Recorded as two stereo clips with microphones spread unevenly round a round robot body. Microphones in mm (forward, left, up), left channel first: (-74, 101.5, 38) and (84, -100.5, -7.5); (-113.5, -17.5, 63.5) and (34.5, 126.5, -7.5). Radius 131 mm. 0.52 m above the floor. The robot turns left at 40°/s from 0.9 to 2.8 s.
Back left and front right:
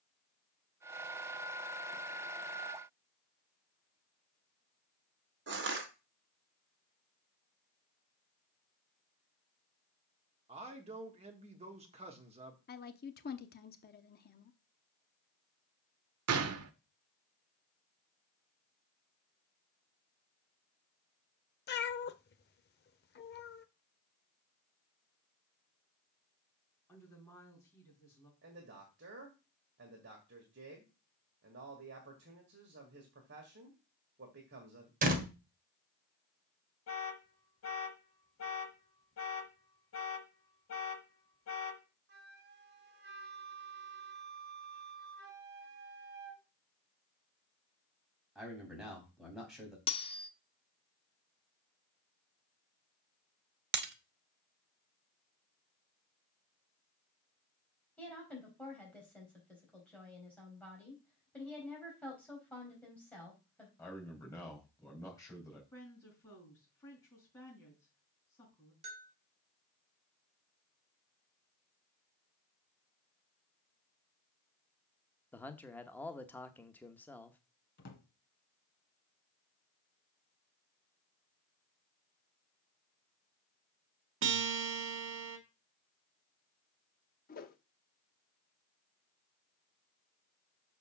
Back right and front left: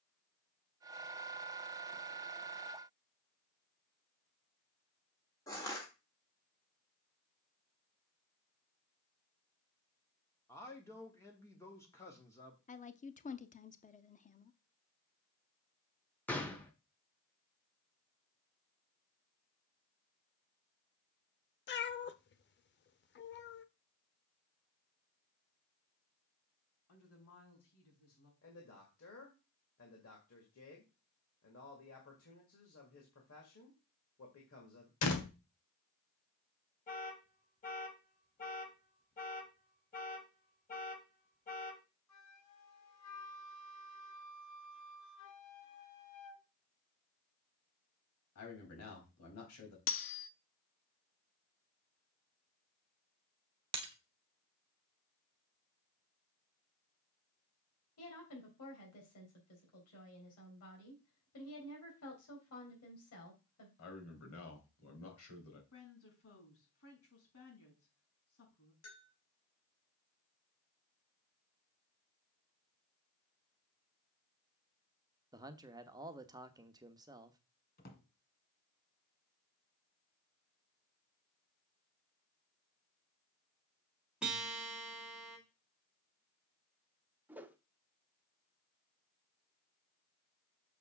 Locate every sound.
5.5 s crushing: 45° right, 1.8 m
10.5 s a man speaking: 40° right, 1.2 m
12.7 s a woman speaking: 165° left, 0.8 m
16.3 s a gunshot: 45° right, 0.9 m
21.7 s a cat meowing: 175° right, 0.8 m
26.9 s a woman speaking: 150° right, 5 m
28.4 s a man speaking: 95° right, 1.9 m
35.0 s a door slam: 105° right, 1.6 m
36.9 s an alarm: 170° left, 2.5 m
42.1 s a flute: 105° right, 1.5 m
48.4 s a man speaking: 140° right, 4.5 m
49.9 s cutlery clinking: 160° right, 0.7 m
53.7 s breaking glass: 10° right, 1.1 m
58.0 s a woman speaking: 145° right, 3.5 m
63.8 s a man speaking: 150° right, 3.5 m
65.7 s a woman speaking: 150° right, 5 m
68.8 s a bell: 115° right, 3.5 m
75.3 s a man speaking: 35° left, 0.8 m
77.8 s a drawer: straight behind, 2.0 m
84.2 s a guitar: 30° right, 1.5 m
87.3 s a whoosh: 85° left, 0.9 m